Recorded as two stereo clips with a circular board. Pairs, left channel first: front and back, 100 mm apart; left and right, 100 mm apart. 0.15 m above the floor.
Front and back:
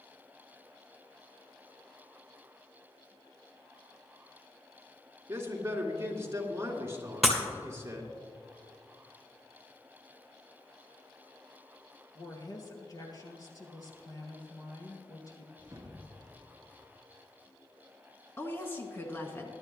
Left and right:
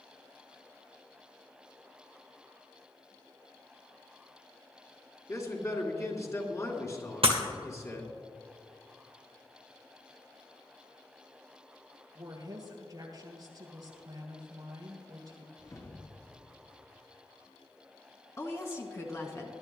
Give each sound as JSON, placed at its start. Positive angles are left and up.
{"t": 5.3, "sound": "a man speaking", "azimuth_deg": 130, "distance_m": 2.5}
{"t": 7.2, "sound": "breaking glass", "azimuth_deg": -90, "distance_m": 2.0}
{"t": 12.2, "sound": "a woman speaking", "azimuth_deg": -45, "distance_m": 2.5}
{"t": 15.6, "sound": "a whoosh", "azimuth_deg": 135, "distance_m": 1.6}
{"t": 18.4, "sound": "a woman speaking", "azimuth_deg": 50, "distance_m": 1.7}